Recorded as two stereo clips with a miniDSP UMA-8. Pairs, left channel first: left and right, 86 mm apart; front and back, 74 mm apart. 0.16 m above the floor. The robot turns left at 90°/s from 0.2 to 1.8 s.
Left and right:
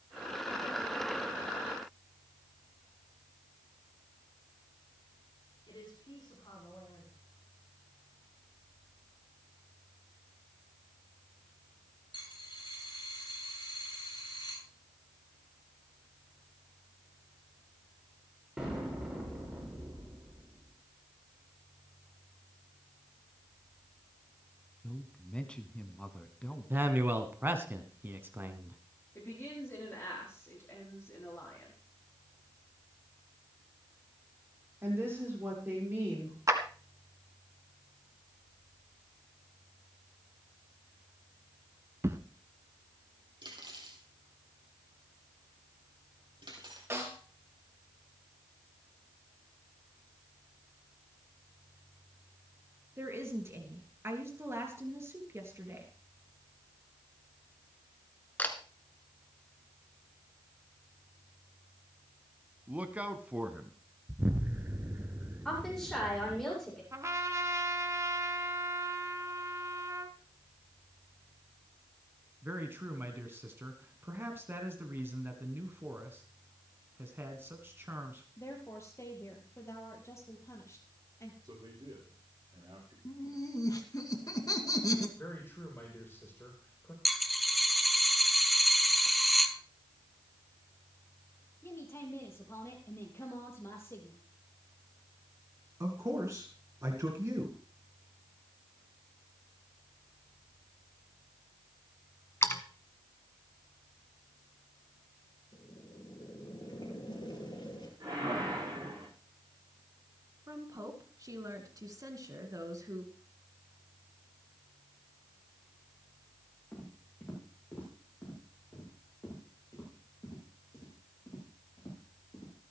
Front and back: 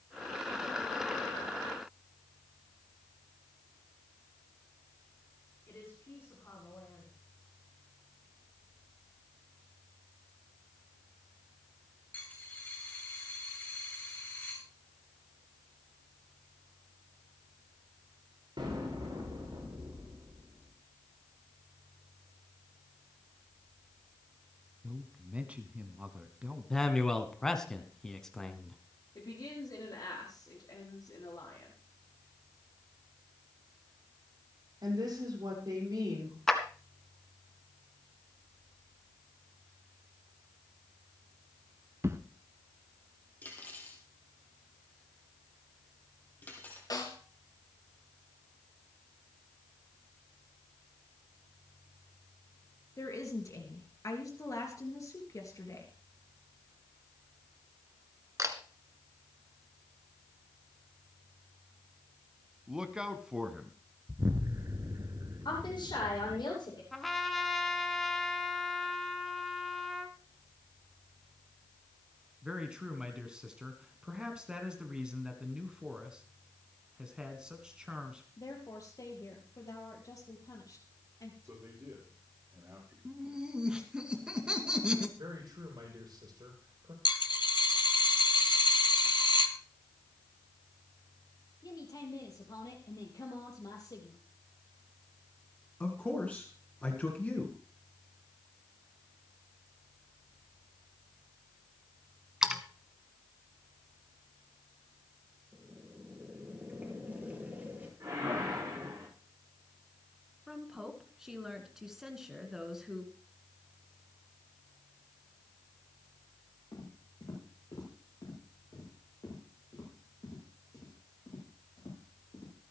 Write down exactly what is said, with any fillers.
It is peace upon the land. Don't mention him, Mother, don't. Samuel Prescott, he exclaimed. It begins in an ass, it ends in a lion. And this is what they mean. There isn't any. I used the last in the soup yesterday. Look out for him. Often shy on meal tickets. Very true, my dear sister. Perhaps that is the reason that the New Forest has had such charms. Therefore stay here, for thou art justly punished. And so they did. And after. Very true, my dear sister. Per Give me ten minutes upon it, and then come on to my signal. Of course, I took you. From Pope, she learned to censure those who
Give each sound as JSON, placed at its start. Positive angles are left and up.
{"t": 5.7, "sound": "a woman speaking", "azimuth_deg": 60, "distance_m": 9.0}
{"t": 12.1, "sound": "a dropped coin", "azimuth_deg": 65, "distance_m": 7.0}
{"t": 18.6, "sound": "an explosion", "azimuth_deg": -170, "distance_m": 8.0}
{"t": 24.8, "sound": "a man speaking", "azimuth_deg": 145, "distance_m": 1.2}
{"t": 26.7, "sound": "a man speaking", "azimuth_deg": -75, "distance_m": 1.3}
{"t": 29.1, "sound": "a woman speaking", "azimuth_deg": 30, "distance_m": 6.5}
{"t": 34.8, "sound": "a woman speaking", "azimuth_deg": -150, "distance_m": 6.5}
{"t": 36.5, "sound": "a clap", "azimuth_deg": -80, "distance_m": 1.6}
{"t": 42.0, "sound": "a drawer", "azimuth_deg": -135, "distance_m": 0.9}
{"t": 43.4, "sound": "cutlery clinking", "azimuth_deg": -65, "distance_m": 3.5}
{"t": 46.9, "sound": "a snare drum", "azimuth_deg": -30, "distance_m": 2.0}
{"t": 53.0, "sound": "a woman speaking", "azimuth_deg": -35, "distance_m": 3.0}
{"t": 58.4, "sound": "a camera shutter", "azimuth_deg": 155, "distance_m": 1.3}
{"t": 62.7, "sound": "a man speaking", "azimuth_deg": -120, "distance_m": 1.0}
{"t": 64.1, "sound": "an explosion", "azimuth_deg": -150, "distance_m": 1.1}
{"t": 65.5, "sound": "a woman speaking", "azimuth_deg": 5, "distance_m": 8.0}
{"t": 66.9, "sound": "a trumpet", "azimuth_deg": -85, "distance_m": 1.1}
{"t": 72.4, "sound": "a man speaking", "azimuth_deg": -110, "distance_m": 1.5}
{"t": 78.4, "sound": "a woman speaking", "azimuth_deg": 40, "distance_m": 3.5}
{"t": 81.4, "sound": "a man speaking", "azimuth_deg": -130, "distance_m": 7.5}
{"t": 83.0, "sound": "laughter", "azimuth_deg": 105, "distance_m": 2.0}
{"t": 85.2, "sound": "a man speaking", "azimuth_deg": 160, "distance_m": 4.5}
{"t": 87.0, "sound": "a dropped coin", "azimuth_deg": 0, "distance_m": 1.0}
{"t": 91.6, "sound": "a woman speaking", "azimuth_deg": 35, "distance_m": 4.0}
{"t": 95.8, "sound": "a man speaking", "azimuth_deg": -60, "distance_m": 1.9}
{"t": 102.4, "sound": "a splash", "azimuth_deg": 110, "distance_m": 1.0}
{"t": 105.5, "sound": "boiling", "azimuth_deg": 115, "distance_m": 3.0}
{"t": 108.0, "sound": "a whoosh", "azimuth_deg": -130, "distance_m": 10.0}
{"t": 110.5, "sound": "a woman speaking", "azimuth_deg": -100, "distance_m": 2.0}
{"t": 116.7, "sound": "footsteps", "azimuth_deg": 20, "distance_m": 7.5}